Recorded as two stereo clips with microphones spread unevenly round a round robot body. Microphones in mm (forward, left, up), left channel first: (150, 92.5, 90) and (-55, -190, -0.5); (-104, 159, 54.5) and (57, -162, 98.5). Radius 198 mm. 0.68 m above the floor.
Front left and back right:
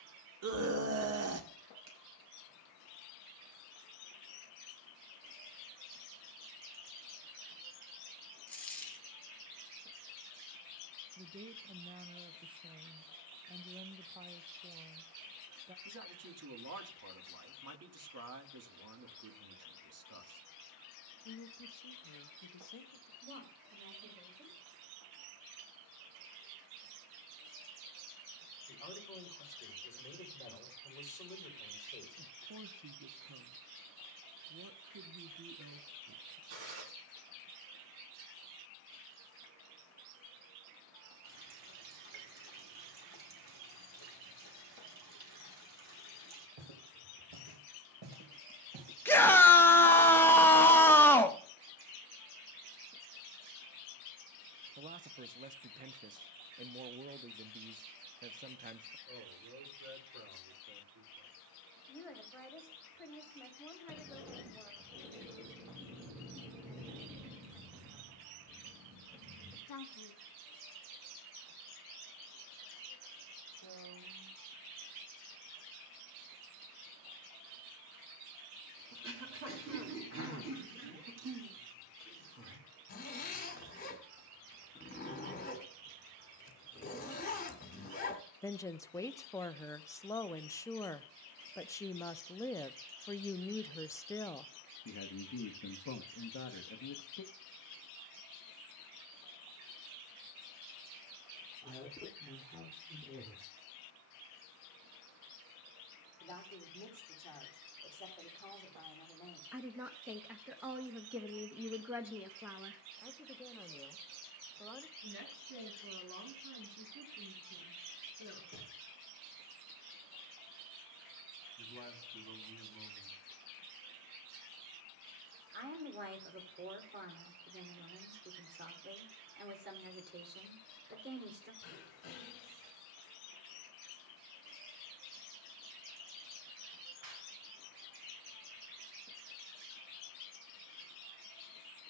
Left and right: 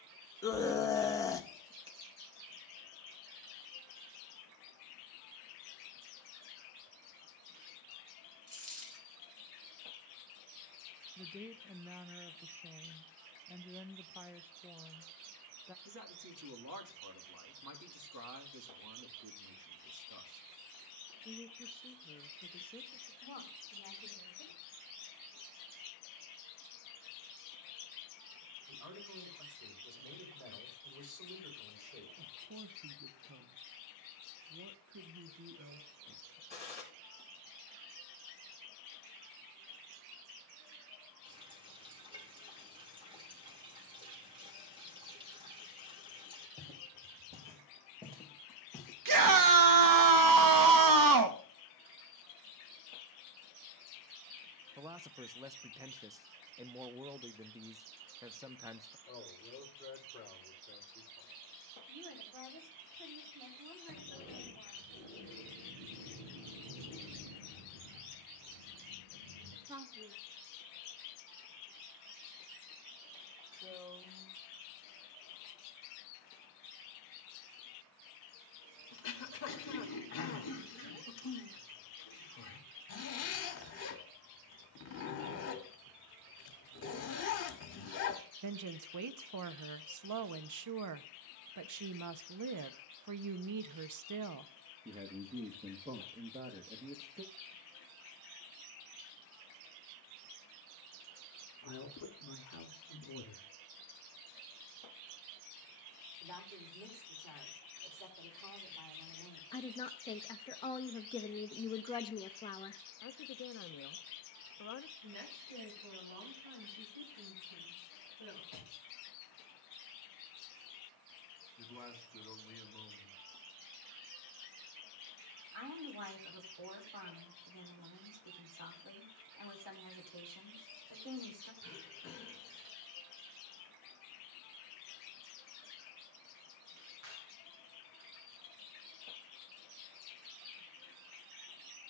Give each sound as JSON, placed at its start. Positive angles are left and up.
{"t": 0.4, "sound": "a scream", "azimuth_deg": -165, "distance_m": 1.4}
{"t": 1.9, "sound": "a finger snap", "azimuth_deg": -140, "distance_m": 3.5}
{"t": 8.5, "sound": "a dropped coin", "azimuth_deg": -10, "distance_m": 0.8}
{"t": 11.2, "sound": "a woman speaking", "azimuth_deg": -155, "distance_m": 0.5}
{"t": 15.8, "sound": "a man speaking", "azimuth_deg": -100, "distance_m": 1.4}
{"t": 21.2, "sound": "a woman speaking", "azimuth_deg": 55, "distance_m": 0.9}
{"t": 23.2, "sound": "a woman speaking", "azimuth_deg": -175, "distance_m": 3.5}
{"t": 28.7, "sound": "a man speaking", "azimuth_deg": -20, "distance_m": 3.5}
{"t": 32.2, "sound": "a woman speaking", "azimuth_deg": -115, "distance_m": 0.8}
{"t": 36.5, "sound": "a gunshot", "azimuth_deg": -135, "distance_m": 4.5}
{"t": 41.2, "sound": "a running tap", "azimuth_deg": -140, "distance_m": 2.5}
{"t": 46.6, "sound": "footsteps", "azimuth_deg": -125, "distance_m": 4.0}
{"t": 49.0, "sound": "a scream", "azimuth_deg": -40, "distance_m": 1.1}
{"t": 54.8, "sound": "a man speaking", "azimuth_deg": -150, "distance_m": 0.5}
{"t": 59.1, "sound": "a man speaking", "azimuth_deg": -170, "distance_m": 2.5}
{"t": 61.9, "sound": "a woman speaking", "azimuth_deg": -35, "distance_m": 4.5}
{"t": 63.9, "sound": "a sliding door", "azimuth_deg": -45, "distance_m": 2.5}
{"t": 69.7, "sound": "a woman speaking", "azimuth_deg": 20, "distance_m": 1.0}
{"t": 73.5, "sound": "a woman speaking", "azimuth_deg": -150, "distance_m": 4.0}
{"t": 78.9, "sound": "throat clearing", "azimuth_deg": 175, "distance_m": 2.5}
{"t": 82.9, "sound": "a zipper", "azimuth_deg": 130, "distance_m": 1.6}
{"t": 88.4, "sound": "a woman speaking", "azimuth_deg": -40, "distance_m": 0.6}
{"t": 94.8, "sound": "a man speaking", "azimuth_deg": 10, "distance_m": 0.8}
{"t": 101.6, "sound": "a man speaking", "azimuth_deg": 140, "distance_m": 2.0}
{"t": 106.2, "sound": "a woman speaking", "azimuth_deg": -25, "distance_m": 5.0}
{"t": 109.5, "sound": "a woman speaking", "azimuth_deg": 175, "distance_m": 0.8}
{"t": 113.0, "sound": "a woman speaking", "azimuth_deg": 155, "distance_m": 0.8}
{"t": 115.0, "sound": "a woman speaking", "azimuth_deg": -70, "distance_m": 7.0}
{"t": 118.5, "sound": "a thud", "azimuth_deg": -70, "distance_m": 9.5}
{"t": 121.6, "sound": "a man speaking", "azimuth_deg": -155, "distance_m": 3.5}
{"t": 125.5, "sound": "a woman speaking", "azimuth_deg": -70, "distance_m": 2.5}
{"t": 131.6, "sound": "throat clearing", "azimuth_deg": 40, "distance_m": 1.1}
{"t": 137.0, "sound": "a clap", "azimuth_deg": -100, "distance_m": 9.5}